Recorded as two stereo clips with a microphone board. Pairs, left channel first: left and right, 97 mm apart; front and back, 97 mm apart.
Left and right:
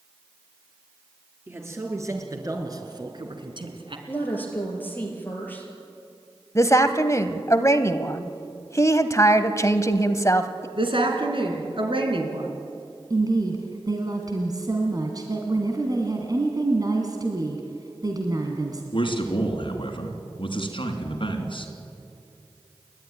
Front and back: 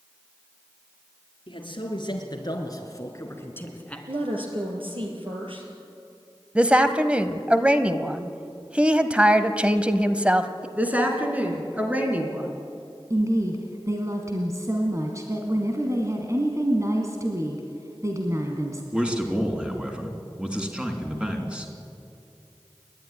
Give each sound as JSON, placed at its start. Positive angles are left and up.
{"t": 1.5, "sound": "a man speaking", "azimuth_deg": -30, "distance_m": 4.0}
{"t": 4.1, "sound": "a woman speaking", "azimuth_deg": 160, "distance_m": 4.5}
{"t": 6.5, "sound": "a woman speaking", "azimuth_deg": 110, "distance_m": 1.2}
{"t": 10.8, "sound": "a woman speaking", "azimuth_deg": -105, "distance_m": 3.5}
{"t": 13.1, "sound": "a woman speaking", "azimuth_deg": -130, "distance_m": 2.0}
{"t": 18.9, "sound": "a man speaking", "azimuth_deg": 100, "distance_m": 3.0}